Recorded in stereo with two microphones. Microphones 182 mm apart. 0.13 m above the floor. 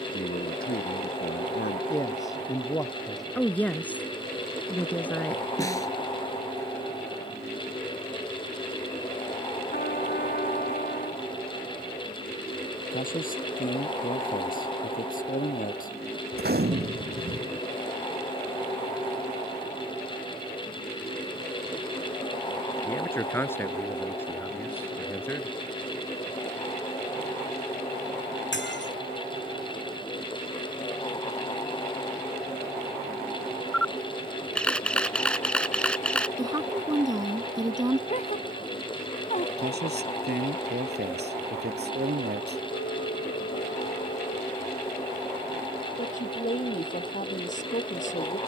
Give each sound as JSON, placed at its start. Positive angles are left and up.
{"t": 0.1, "sound": "a man speaking", "side_deg": 50}
{"t": 1.9, "sound": "a man speaking", "side_deg": 20}
{"t": 3.4, "sound": "a woman speaking", "side_deg": 10}
{"t": 5.6, "sound": "a snare drum", "side_deg": 20}
{"t": 9.7, "sound": "a trumpet", "side_deg": 55}
{"t": 12.9, "sound": "a man speaking", "side_deg": 50}
{"t": 16.3, "sound": "a gunshot", "side_deg": -60}
{"t": 22.9, "sound": "a man speaking", "side_deg": 10}
{"t": 28.5, "sound": "dishes clattering", "side_deg": 80}
{"t": 33.7, "sound": "a camera shutter", "side_deg": 5}
{"t": 36.4, "sound": "a woman speaking", "side_deg": -25}
{"t": 38.1, "sound": "a gasp", "side_deg": 40}
{"t": 39.6, "sound": "a man speaking", "side_deg": -65}
{"t": 42.7, "sound": "a bell", "side_deg": 80}
{"t": 46.0, "sound": "a woman speaking", "side_deg": 45}